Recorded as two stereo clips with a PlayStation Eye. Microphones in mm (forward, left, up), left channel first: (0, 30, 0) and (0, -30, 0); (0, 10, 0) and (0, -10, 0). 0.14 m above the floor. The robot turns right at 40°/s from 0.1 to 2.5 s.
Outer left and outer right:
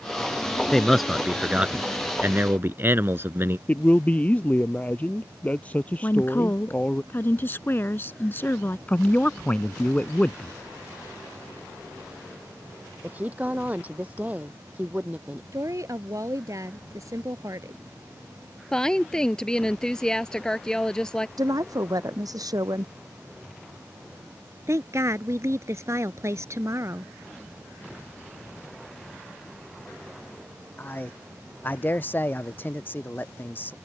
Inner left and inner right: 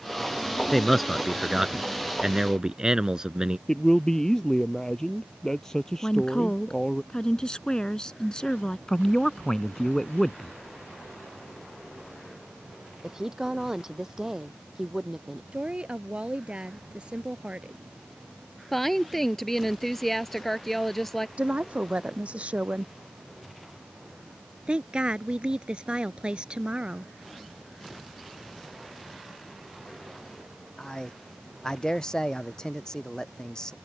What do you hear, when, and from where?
0.7 s a man speaking: 170° left; by 3.6 s 120° right
3.7 s a man speaking: 25° left (ahead or behind)
6.0 s a woman speaking: 35° left (ahead or behind)
8.9 s a man speaking: 20° left (ahead or behind)
13.0 s a woman speaking: 25° right (ahead or behind)
15.5 s a woman speaking: 60° right (ahead or behind)
18.7 s a woman speaking: 10° left (ahead or behind)
21.4 s a woman speaking: 80° right
24.7 s a woman speaking: 50° right (ahead or behind)
30.8 s a man speaking: 30° left (ahead or behind)